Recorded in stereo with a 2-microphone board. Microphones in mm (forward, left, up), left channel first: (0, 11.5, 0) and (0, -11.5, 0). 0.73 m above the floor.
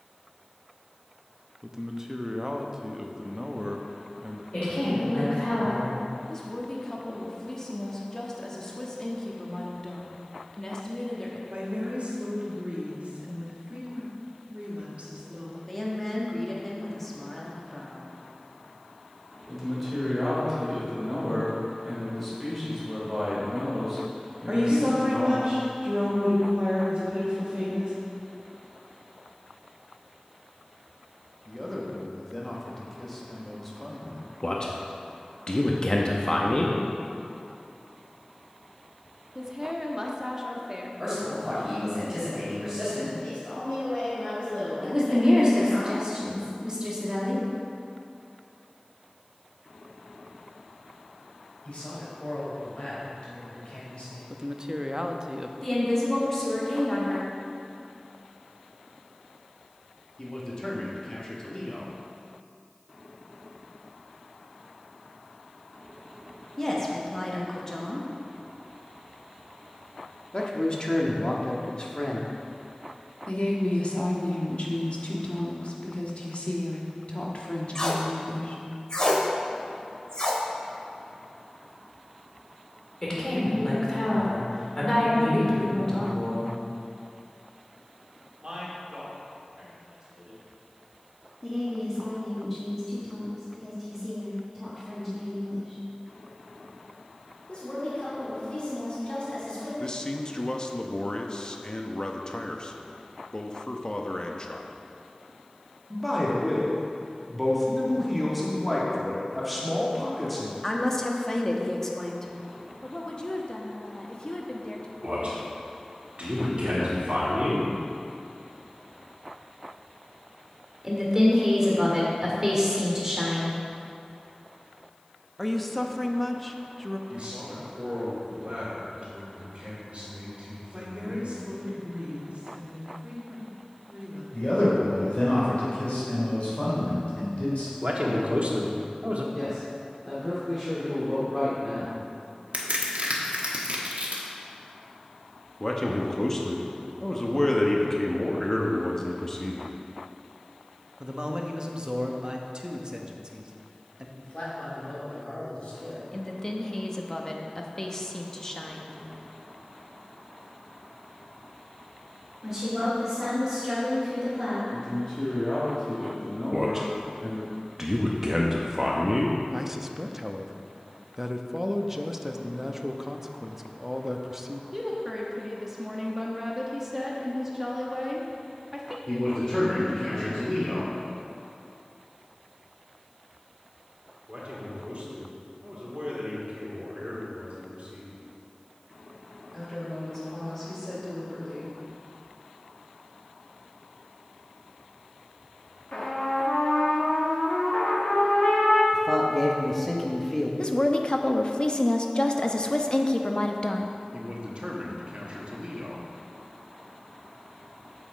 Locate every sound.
1.6 s a man speaking: 20° right (ahead or behind), 0.6 m
4.5 s a woman speaking: 60° left (ahead or behind), 2.5 m
6.3 s a woman speaking: 20° left (ahead or behind), 1.0 m
11.5 s a woman speaking: 65° right (ahead or behind), 1.7 m
15.7 s a woman speaking: 10° left (ahead or behind), 1.4 m
19.5 s a man speaking: 5° left (ahead or behind), 3.5 m
24.5 s a woman speaking: 40° right (ahead or behind), 2 m
31.4 s a man speaking: 10° left (ahead or behind), 1.3 m
34.4 s a man speaking: 35° left (ahead or behind), 0.8 m
39.4 s a woman speaking: 20° right (ahead or behind), 1.1 m
41.0 s a man speaking: 20° right (ahead or behind), 3 m
43.2 s a man speaking: 65° left (ahead or behind), 3.5 m
44.8 s a woman speaking: 30° right (ahead or behind), 1.8 m
51.6 s a man speaking: 55° left (ahead or behind), 3 m
54.3 s a man speaking: 30° right (ahead or behind), 0.6 m
55.6 s a woman speaking: 15° left (ahead or behind), 2 m
60.2 s a man speaking: 30° left (ahead or behind), 1.4 m
66.6 s a woman speaking: 20° left (ahead or behind), 1.1 m
70.3 s a man speaking: 35° left (ahead or behind), 1.1 m
73.3 s a woman speaking: 55° left (ahead or behind), 1.3 m
77.8 s tape being pulled: 30° left (ahead or behind), 1.0 m
83.0 s a woman speaking: 25° left (ahead or behind), 2 m
88.4 s a man speaking: 35° right (ahead or behind), 2.5 m
91.4 s a woman speaking: 10° left (ahead or behind), 1.5 m
97.5 s a woman speaking: 45° left (ahead or behind), 2.5 m
99.8 s a man speaking: 35° left (ahead or behind), 0.6 m
105.9 s a man speaking: centre (ahead or behind), 1.3 m
110.6 s a woman speaking: 20° left (ahead or behind), 0.9 m
112.8 s a woman speaking: 35° left (ahead or behind), 0.9 m
115.0 s a man speaking: 60° right (ahead or behind), 2.5 m
120.8 s a woman speaking: 20° right (ahead or behind), 1.9 m
125.4 s a woman speaking: 5° left (ahead or behind), 0.6 m
127.1 s a man speaking: 50° right (ahead or behind), 2.5 m
130.7 s a woman speaking: 55° right (ahead or behind), 1.6 m
134.3 s a man speaking: 70° left (ahead or behind), 3 m
137.8 s a man speaking: 55° right (ahead or behind), 1.2 m
139.3 s a man speaking: 10° left (ahead or behind), 1.5 m
142.5 s a crack: 60° right (ahead or behind), 1.3 m
145.6 s a man speaking: 20° left (ahead or behind), 0.8 m
151.0 s a man speaking: 35° right (ahead or behind), 0.8 m
154.2 s a man speaking: 55° left (ahead or behind), 2 m
156.1 s a woman speaking: 20° left (ahead or behind), 0.8 m
162.4 s a woman speaking: centre (ahead or behind), 2.5 m
164.7 s a man speaking: 35° left (ahead or behind), 1.3 m
166.5 s a man speaking: 20° right (ahead or behind), 0.6 m
169.5 s a man speaking: 15° right (ahead or behind), 0.6 m
174.7 s a woman speaking: 15° right (ahead or behind), 0.8 m
179.1 s a man speaking: 40° left (ahead or behind), 2 m
184.3 s a man speaking: 55° right (ahead or behind), 2 m
189.5 s a woman speaking: 20° left (ahead or behind), 3 m
195.9 s a trumpet: 55° left (ahead or behind), 1.4 m
198.9 s a man speaking: 10° left (ahead or behind), 1.0 m
200.6 s a woman speaking: 40° left (ahead or behind), 0.6 m
204.1 s a man speaking: 50° right (ahead or behind), 1.2 m